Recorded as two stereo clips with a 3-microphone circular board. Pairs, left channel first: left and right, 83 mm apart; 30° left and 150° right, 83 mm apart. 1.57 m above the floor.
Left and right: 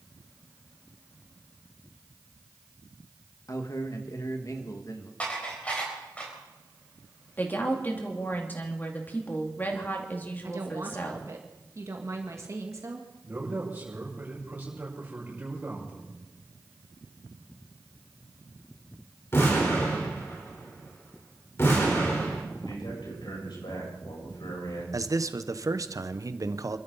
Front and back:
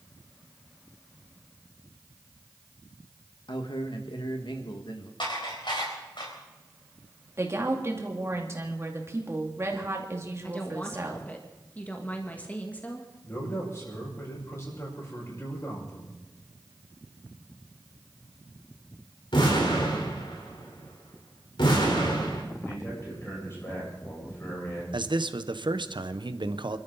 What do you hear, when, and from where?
3.5 s a man speaking: 45° left, 1.9 m
5.2 s dishes clattering: 15° left, 4.5 m
7.4 s a woman speaking: 155° left, 2.5 m
10.4 s a woman speaking: 40° right, 1.9 m
13.2 s a man speaking: 25° right, 6 m
19.3 s an explosion: 30° left, 4.5 m
22.6 s a man speaking: 85° left, 8.5 m
24.9 s a man speaking: 135° right, 0.9 m